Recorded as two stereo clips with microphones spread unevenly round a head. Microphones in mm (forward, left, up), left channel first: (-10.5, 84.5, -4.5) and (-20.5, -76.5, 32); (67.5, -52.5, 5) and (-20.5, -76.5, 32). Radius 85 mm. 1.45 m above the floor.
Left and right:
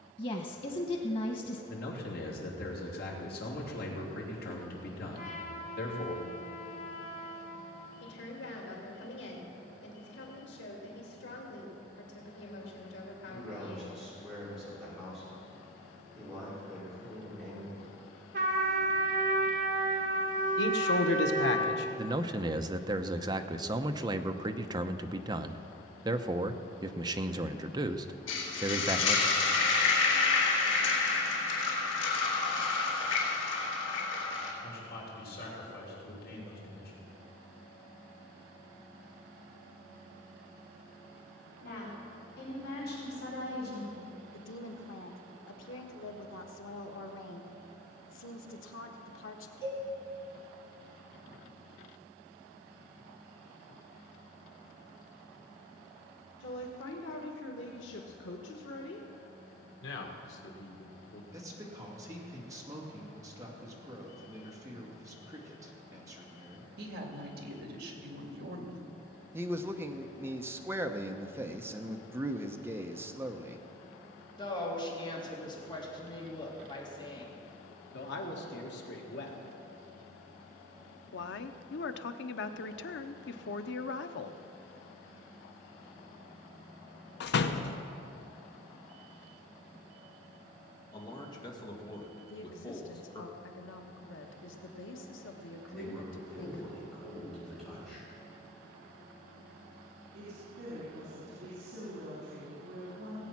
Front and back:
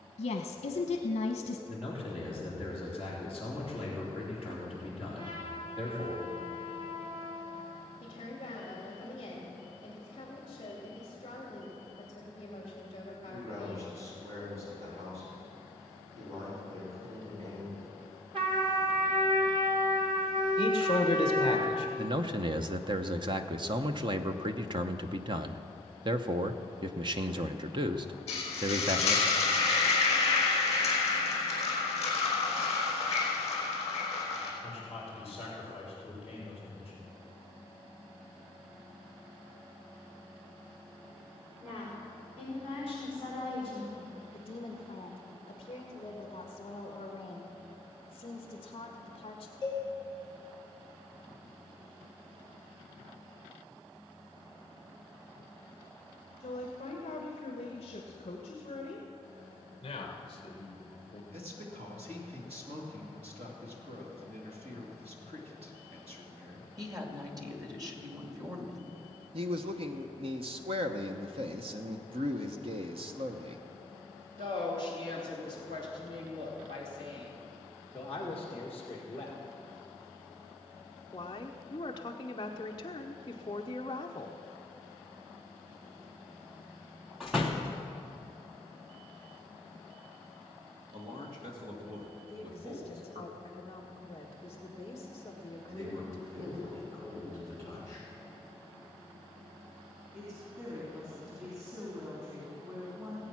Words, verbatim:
Yes, isn't it nice to The notion is that there is exactly so much labor predetermined to be done. Therefore, He turned round on her coming in, and his countenance showed that he strongly partook of the emotion Dermot He relished the squareness of the house. He liked their clean neighborhood. Each shouldered his package. the notion is that there is exactly so much labor predetermined to be done. Therefore, if machines are introduced, there is that much Much ought to be sacrificed to obtain those conditions. Now, in the mansion Sadaijin, the demon plant, appearing to live without soil or rain, seems to taunt the parched Shall I find out if your ladyship's coach is ready? Now, Sleepy. Well, that's because he thinks smoking will stop his growth and interfere with his cricket, answered Mary. He had an idea that it should be one of your men. He was looking me squarely in the face and withdrew his gaze slowly. So she answered this questioning look by saying, though I will steer straight well. Why, you are talking about the return before the arrival. A large vessel of wood the with existence holes of economic rent is the basis of the agreement. They were pitifully cold to the touch. It's very pleasant to be so well treated, worth one.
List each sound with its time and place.
0.2 s a woman speaking: 20° left, 0.8 m
1.7 s a man speaking: 110° left, 3 m
5.2 s a trumpet: 135° left, 3 m
8.0 s a woman speaking: 75° left, 3 m
13.2 s a man speaking: straight behind, 5.5 m
18.3 s a trumpet: 135° right, 2.5 m
20.6 s a man speaking: 70° left, 1.3 m
22.0 s a man speaking: 155° right, 0.7 m
28.3 s frying: 90° left, 4 m
34.6 s a man speaking: 115° left, 4.5 m
41.6 s a woman speaking: 110° left, 5 m
44.3 s a woman speaking: 75° left, 1.5 m
49.6 s a cowbell: 150° left, 4 m
56.4 s a woman speaking: 65° left, 1.2 m
59.8 s a man speaking: 70° left, 1.4 m
61.3 s a man speaking: 165° right, 2.5 m
66.8 s a woman speaking: 120° right, 2.5 m
69.3 s a man speaking: 165° right, 0.8 m
74.4 s a woman speaking: 150° left, 2.5 m
77.9 s a man speaking: 95° left, 2 m
81.1 s a woman speaking: 75° left, 0.7 m
87.2 s a door slam: 110° left, 0.8 m
90.9 s a man speaking: 150° left, 2 m
92.2 s a woman speaking: 90° left, 1.4 m
95.7 s a man speaking: 175° left, 6.5 m
100.1 s a woman speaking: 115° right, 3 m